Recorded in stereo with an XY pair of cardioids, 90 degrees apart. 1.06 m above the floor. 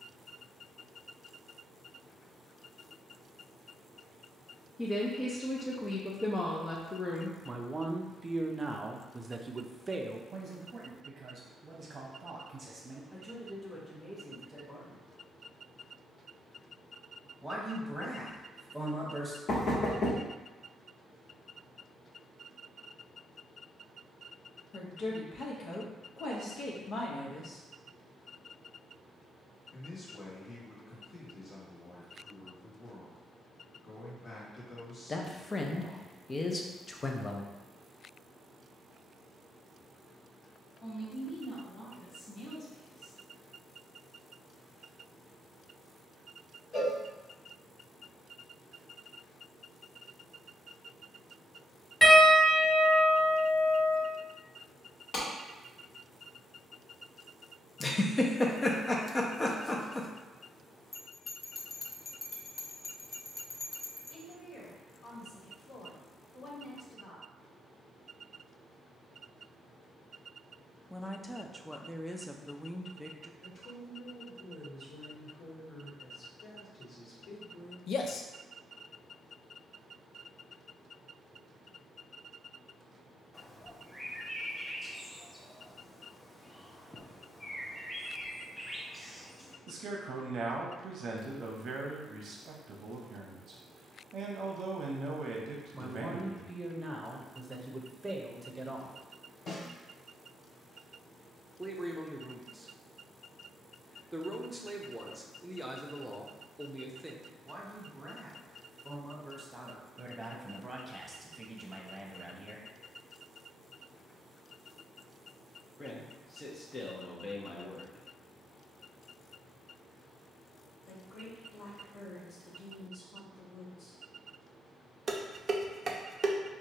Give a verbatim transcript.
He then hastily took leave of them all and left the room. My one fear now was that he would fail. Point is important because what is called thought consists of I turned it into a gymnasium for Ted Barton. Why do you brag? Phone numbers. Her dirty petticoat quite escaped my notice. In this way, he would complete his underwater tour of the world, going back to those... That friend is Twemlow. Only we need not walk at snail's pace. When I touch what there is of the winged victor. Yes. The Scarecrow now presented a very respectable appearance. And although in no way addicted to vanity, my one fear now was that he would fail to get off. Slavery among the Romans. The Roman slave was, in the eyes of the law, only a thing. Why do you brag? Phone number, stop it. Heard about it from the broadcasts. Figured you might land around here. Friend, sit still and obey my word. The great black birds, the demons haunt the woods.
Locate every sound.
4.8 s a woman speaking: 25° left, 0.6 m
7.5 s a man speaking: 25° right, 0.6 m
10.3 s a man speaking: 50° right, 0.8 m
13.1 s a man speaking: 5° left, 1.1 m
17.4 s a man speaking: 5° right, 1.2 m
19.5 s knocking: 60° left, 1.3 m
24.7 s a woman speaking: 65° left, 1.0 m
29.7 s a man speaking: 40° left, 1.6 m
35.1 s a man speaking: 35° left, 0.6 m
40.8 s a woman speaking: 55° left, 1.3 m
46.7 s a cowbell: 65° left, 1.3 m
52.0 s a piano: 10° left, 1.5 m
55.1 s a clap: 70° left, 1.4 m
57.8 s a giggle: 30° left, 0.6 m
60.9 s a bell: 45° left, 0.6 m
64.1 s a woman speaking: 65° left, 1.7 m
70.9 s a woman speaking: straight ahead, 0.5 m
73.4 s a woman speaking: 65° left, 1.4 m
77.9 s a man speaking: 65° left, 0.5 m
83.3 s a bird: 10° left, 0.6 m
89.7 s a man speaking: 65° right, 0.8 m
95.7 s a man speaking: 25° right, 0.8 m
99.5 s a snare drum: 60° left, 1.7 m
101.6 s a man speaking: 10° right, 0.8 m
107.4 s a man speaking: 10° right, 1.1 m
110.0 s a man speaking: 20° right, 0.9 m
115.8 s a man speaking: 30° left, 0.8 m
120.9 s a woman speaking: 60° left, 1.7 m
125.1 s dishes clattering: 35° right, 0.6 m